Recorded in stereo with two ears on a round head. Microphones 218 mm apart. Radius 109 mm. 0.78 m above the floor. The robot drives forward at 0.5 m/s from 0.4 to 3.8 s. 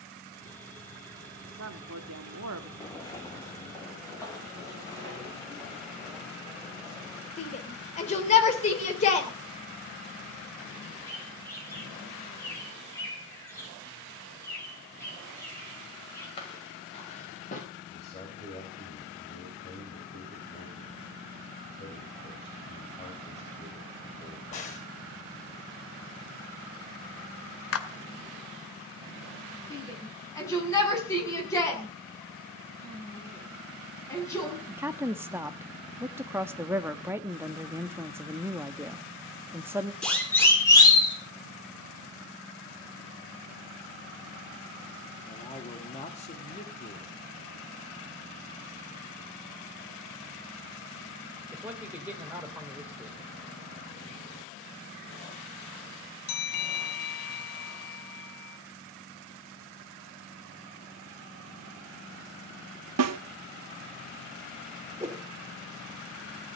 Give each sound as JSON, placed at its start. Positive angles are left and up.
{"t": 1.4, "sound": "a woman speaking", "side_deg": -55, "distance_m": 2.0}
{"t": 2.8, "sound": "footsteps", "side_deg": 20, "distance_m": 2.5}
{"t": 7.4, "sound": "a shout", "side_deg": 30, "distance_m": 3.5}
{"t": 11.1, "sound": "a bird", "side_deg": 10, "distance_m": 5.0}
{"t": 16.4, "sound": "footsteps", "side_deg": 25, "distance_m": 7.0}
{"t": 17.9, "sound": "a man speaking", "side_deg": 25, "distance_m": 4.5}
{"t": 24.5, "sound": "a crack", "side_deg": 30, "distance_m": 2.5}
{"t": 27.7, "sound": "a clap", "side_deg": 60, "distance_m": 1.9}
{"t": 29.7, "sound": "a shout", "side_deg": 15, "distance_m": 7.5}
{"t": 34.7, "sound": "a woman speaking", "side_deg": -10, "distance_m": 0.9}
{"t": 40.0, "sound": "a siren", "side_deg": 5, "distance_m": 3.5}
{"t": 45.3, "sound": "a man speaking", "side_deg": 30, "distance_m": 2.0}
{"t": 51.5, "sound": "a man speaking", "side_deg": -5, "distance_m": 3.5}
{"t": 56.3, "sound": "a bell", "side_deg": 80, "distance_m": 1.2}
{"t": 63.0, "sound": "a snare drum", "side_deg": -70, "distance_m": 0.9}
{"t": 65.0, "sound": "a whoosh", "side_deg": -10, "distance_m": 2.5}